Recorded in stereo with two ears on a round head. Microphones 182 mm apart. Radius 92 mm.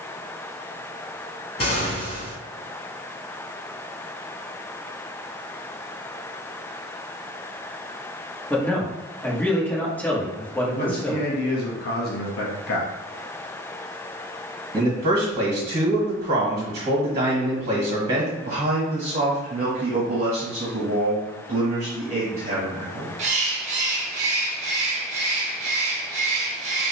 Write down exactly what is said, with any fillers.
But no, I really cannot tell you what it was. What's the ideas of cause and effect got? In the first place, two of the prongs which hold the diamond in place are bent. Behind the soft, milky opalescence of the wall glimmers the egg tabernacle.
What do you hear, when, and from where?
1.6 s an explosion: 30° left (ahead or behind), 1.7 m
8.5 s a man speaking: 10° left (ahead or behind), 1.1 m
10.8 s a man speaking: 50° left (ahead or behind), 1.2 m
14.7 s a man speaking: 30° right (ahead or behind), 1.4 m
18.4 s a man speaking: 35° right (ahead or behind), 1.2 m
23.2 s a bird: 35° right (ahead or behind), 1.0 m